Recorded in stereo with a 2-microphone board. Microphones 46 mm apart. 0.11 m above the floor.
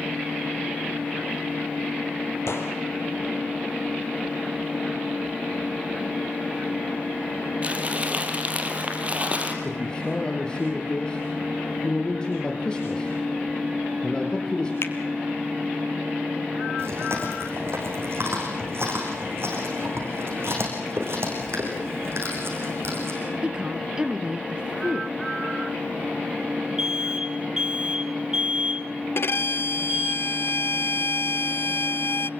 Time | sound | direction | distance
2.5 | a gunshot | 65° left (ahead or behind) | 4 m
7.6 | crumpling | 30° right (ahead or behind) | 3.5 m
9.6 | a man speaking | 20° left (ahead or behind) | 4 m
14.8 | a finger snap | 65° left (ahead or behind) | 2.0 m
16.8 | chewing | 60° right (ahead or behind) | 8 m
23.4 | a woman speaking | 20° right (ahead or behind) | 1.3 m
26.8 | an alarm | 20° right (ahead or behind) | 1.6 m
29.1 | a violin | 55° left (ahead or behind) | 0.5 m